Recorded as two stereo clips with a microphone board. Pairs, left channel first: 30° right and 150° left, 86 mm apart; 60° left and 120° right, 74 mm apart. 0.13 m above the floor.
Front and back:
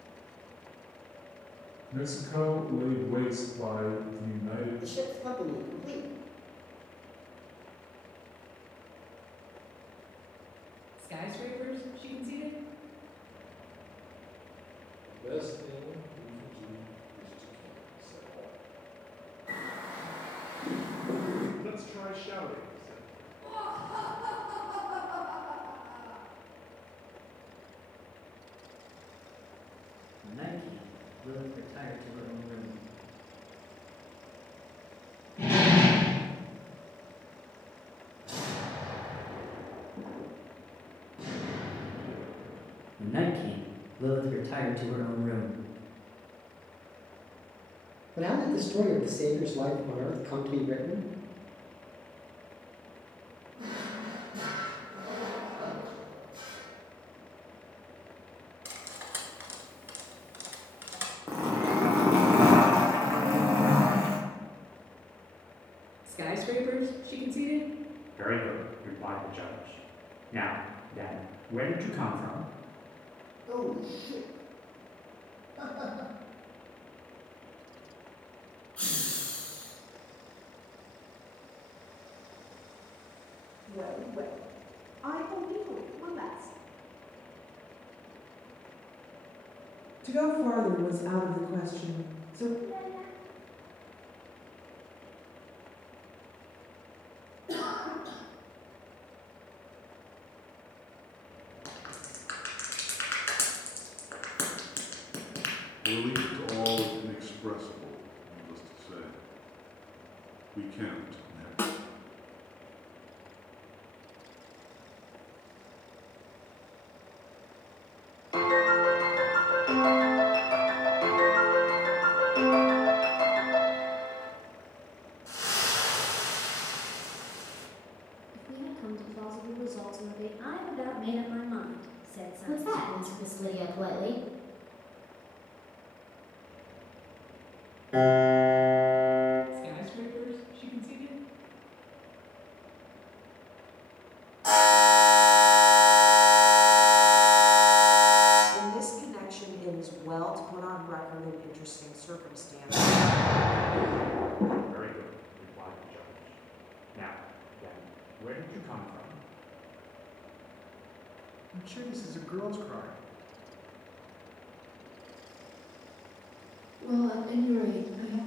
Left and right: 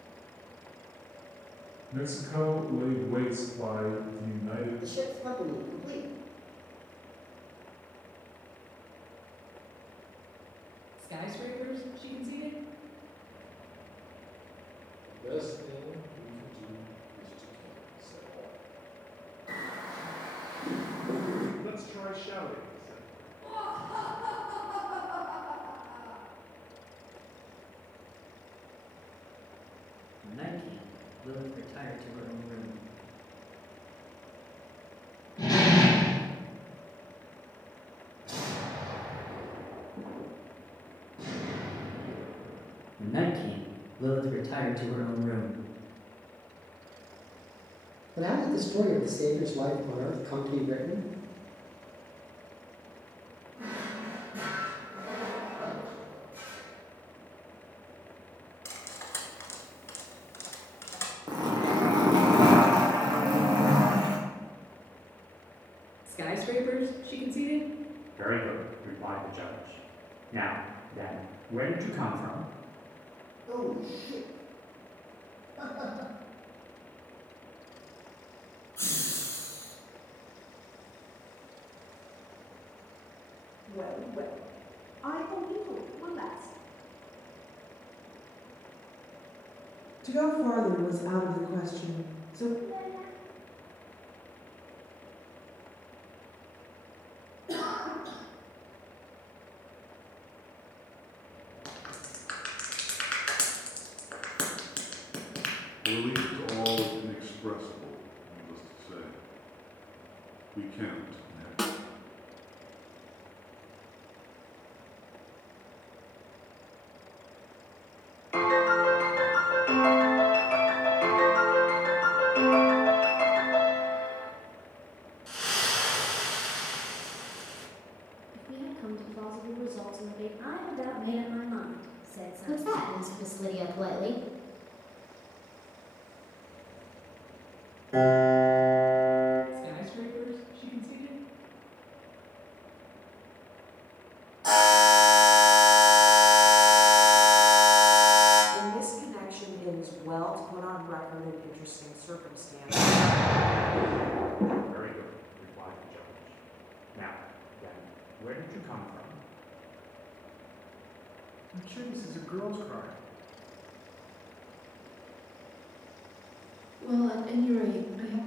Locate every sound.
1.9 s a man speaking: 70° right, 2.5 m
4.8 s a man speaking: 125° right, 2.5 m
11.0 s a man speaking: 145° right, 2.5 m
15.1 s a man speaking: 140° right, 3 m
19.5 s a bird: 140° right, 3 m
21.6 s a man speaking: 30° left, 2.5 m
23.4 s laughter: 175° right, 1.6 m
30.2 s a man speaking: 135° left, 1.6 m
35.4 s a door slam: 30° left, 2 m
38.2 s an explosion: 130° right, 3.5 m
43.0 s a man speaking: 35° left, 2 m
48.2 s a man speaking: 135° right, 2 m
53.6 s a drawer: 175° left, 1.5 m
58.6 s cutlery clinking: 95° left, 1.0 m
61.3 s a zipper: 150° right, 2.0 m
66.1 s a man speaking: 105° left, 1.7 m
68.2 s a man speaking: 105° right, 2 m
73.5 s a man speaking: 175° left, 3 m
78.8 s laughter: 40° left, 1.5 m
83.7 s a woman speaking: 105° left, 1.5 m
90.0 s a woman speaking: 30° left, 2 m
92.6 s a child speaking: 105° right, 1.9 m
97.5 s a cough: 165° right, 3.5 m
101.7 s a crack: straight ahead, 1.5 m
105.8 s a man speaking: 60° left, 1.1 m
111.6 s a snare drum: 30° right, 0.6 m
118.3 s a piano: straight ahead, 1.7 m
125.3 s a splash: 20° right, 1.2 m
128.3 s a woman speaking: 55° right, 1.6 m
130.4 s a woman speaking: 105° right, 1.9 m
132.5 s a woman speaking: 10° right, 1.7 m
137.9 s a piano: 140° right, 1.6 m
139.5 s a man speaking: 50° left, 3 m
144.4 s a buzzer: 135° right, 3 m
148.5 s a woman speaking: 105° right, 1.3 m
152.7 s an explosion: 160° left, 2.5 m
154.7 s a man speaking: 45° left, 3 m
161.5 s a man speaking: 60° left, 1.5 m
166.8 s a woman speaking: 155° left, 2 m